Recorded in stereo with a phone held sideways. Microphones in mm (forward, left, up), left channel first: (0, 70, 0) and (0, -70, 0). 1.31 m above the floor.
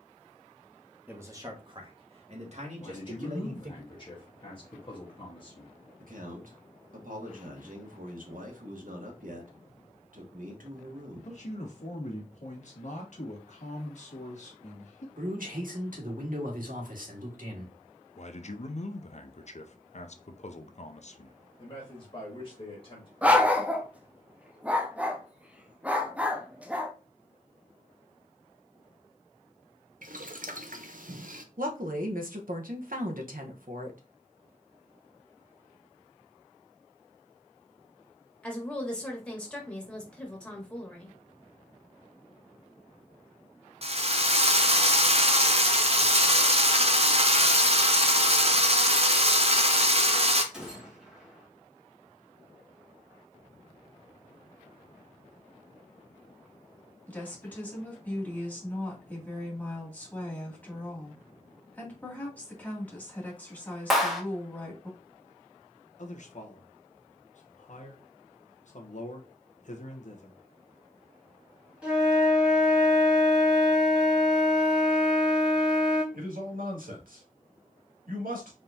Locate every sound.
1.1 s a man speaking: 15° right (ahead or behind), 1.3 m; by 3.8 s 70° right (ahead or behind), 2.5 m
2.8 s a man speaking: 35° left (ahead or behind), 1.0 m
6.0 s a man speaking: 75° right (ahead or behind), 1.2 m
11.2 s a man speaking: 60° left (ahead or behind), 1.8 m
15.2 s a man speaking: 75° right (ahead or behind), 1.5 m
18.2 s a man speaking: 55° left (ahead or behind), 0.6 m
21.6 s a man speaking: 35° left (ahead or behind), 1.7 m
23.2 s a dog barking: 10° right (ahead or behind), 0.7 m
30.0 s boiling: 75° right (ahead or behind), 0.6 m
31.6 s a woman speaking: 80° right, 0.8 m
38.4 s a woman speaking: 10° left (ahead or behind), 1.5 m
43.8 s a drill: 45° right (ahead or behind), 0.7 m
50.5 s a gunshot: 5° right (ahead or behind), 1.6 m
57.1 s a woman speaking: 10° left (ahead or behind), 2 m
63.9 s a clap: centre (ahead or behind), 1.2 m
66.0 s a man speaking: 60° left (ahead or behind), 1.1 m
71.8 s a flute: 5° right (ahead or behind), 1.9 m
76.1 s a man speaking: 85° right, 2 m